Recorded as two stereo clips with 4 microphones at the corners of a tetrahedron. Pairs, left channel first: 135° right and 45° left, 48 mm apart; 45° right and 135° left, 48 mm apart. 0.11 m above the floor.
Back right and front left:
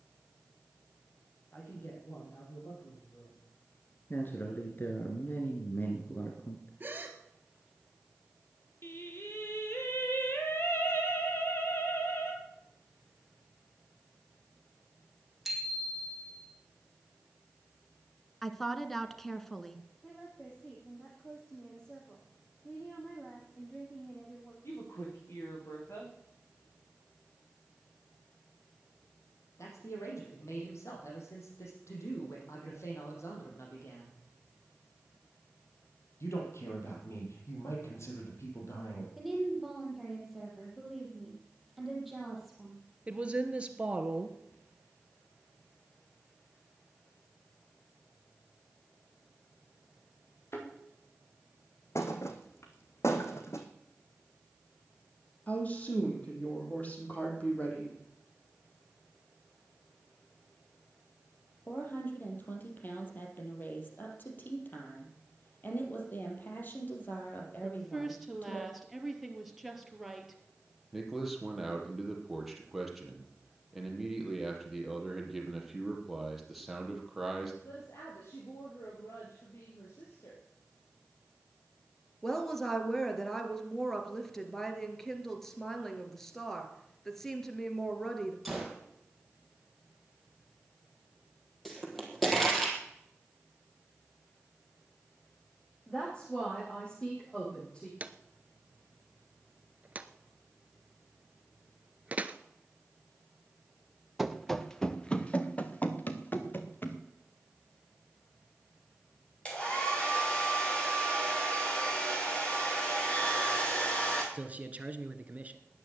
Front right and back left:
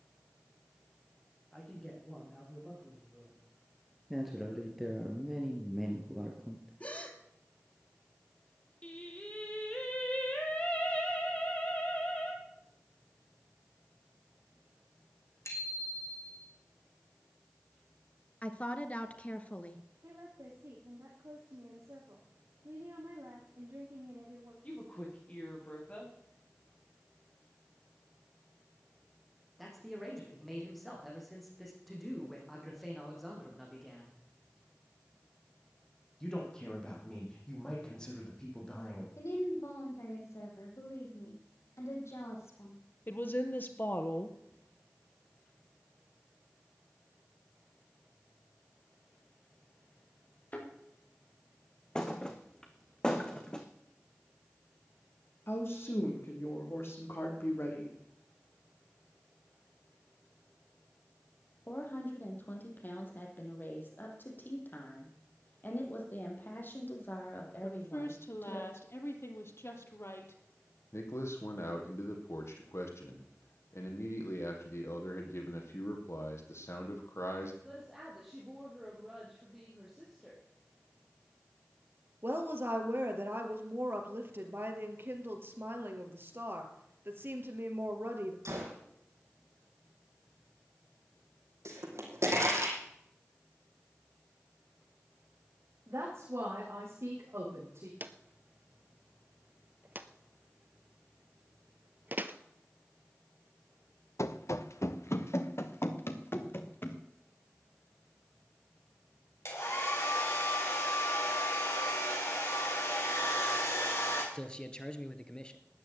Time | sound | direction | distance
1.5 | a man speaking | 115° right | 6 m
4.1 | a man speaking | 140° right | 2 m
6.8 | a gasp | 5° left | 2 m
8.8 | singing | 105° right | 2.5 m
15.4 | a bicycle bell | 40° right | 4 m
18.4 | a woman speaking | 50° right | 1.3 m
20.0 | a woman speaking | 155° left | 5.5 m
24.6 | a woman speaking | 105° right | 7.5 m
29.6 | a man speaking | 135° right | 5 m
36.2 | a man speaking | 120° right | 4.5 m
39.2 | a woman speaking | 40° right | 4 m
43.1 | a woman speaking | 15° right | 1.8 m
44.5 | whispering | 100° right | 3 m
50.5 | a thud | 100° right | 5.5 m
52.0 | a thud | 120° right | 2.0 m
55.5 | a woman speaking | 75° right | 4.5 m
61.7 | a woman speaking | 90° right | 3.5 m
67.6 | a woman speaking | 40° right | 2.5 m
70.9 | a man speaking | 40° right | 3 m
77.6 | a woman speaking | 140° right | 3.5 m
82.2 | a woman speaking | 145° left | 2.5 m
88.5 | a gunshot | 135° left | 3.5 m
91.7 | a pop | 140° left | 3.5 m
95.9 | a woman speaking | 160° left | 4.5 m
98.0 | a drawer | 95° left | 0.8 m
104.2 | running footsteps | 40° right | 1.2 m
109.5 | a hair dryer | 70° right | 5.5 m
114.3 | a man speaking | 10° left | 1.4 m